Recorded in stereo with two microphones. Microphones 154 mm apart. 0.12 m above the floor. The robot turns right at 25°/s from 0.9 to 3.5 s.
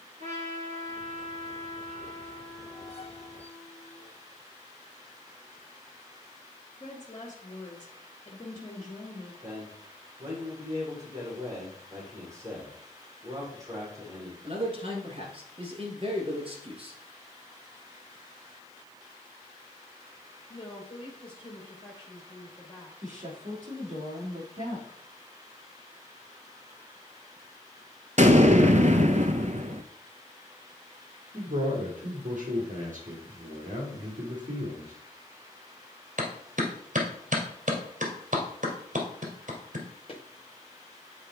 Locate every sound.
0.2 s a trumpet: 80° right, 2.5 m; by 4.1 s 15° right, 2.5 m
6.8 s a woman speaking: 30° left (ahead or behind), 1.7 m
9.4 s a man speaking: 20° right (ahead or behind), 4 m
14.4 s a man speaking: 35° right (ahead or behind), 2.5 m
20.5 s a woman speaking: 30° left (ahead or behind), 3 m
23.0 s a woman speaking: 55° right (ahead or behind), 4 m
28.2 s an explosion: 50° right (ahead or behind), 0.7 m
31.3 s a man speaking: 60° right (ahead or behind), 3.5 m
36.2 s a clap: 60° right (ahead or behind), 1.9 m
40.1 s footsteps: 40° left (ahead or behind), 1.5 m